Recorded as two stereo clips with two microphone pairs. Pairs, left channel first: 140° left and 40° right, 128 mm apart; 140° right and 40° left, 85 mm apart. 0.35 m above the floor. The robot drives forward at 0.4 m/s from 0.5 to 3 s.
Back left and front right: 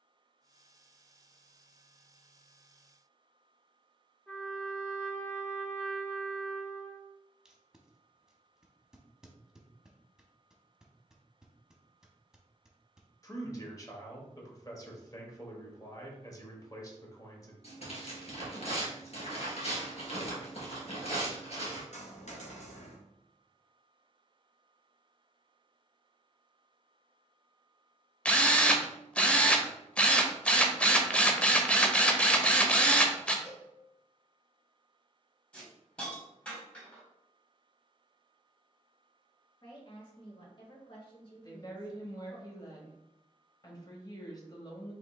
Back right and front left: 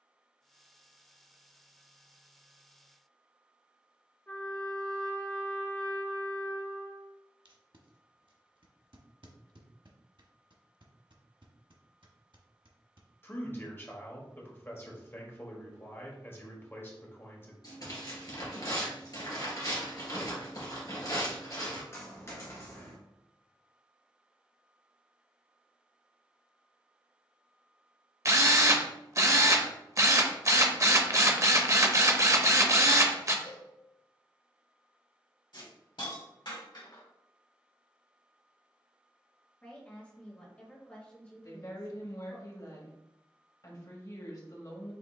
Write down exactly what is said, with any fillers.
True, dear child, the professor thankfully replied as he replaced the coins in. Pray ask me whatever questions you They please. buried him where he lay, and for years the lonely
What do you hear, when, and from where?
4.3 s a trumpet: 165° right, 1.0 m
7.5 s tape being pulled: 50° left, 0.8 m
13.2 s a man speaking: straight behind, 1.1 m
17.6 s tearing paper: straight behind, 2 m
21.9 s a dropped coin: 165° left, 1.6 m
28.2 s a drill: 70° left, 0.6 m
33.5 s a cowbell: 135° right, 1.9 m
35.5 s a hiss: 140° right, 1.9 m
39.6 s a woman speaking: 155° left, 1.6 m
41.4 s a woman speaking: 170° right, 1.3 m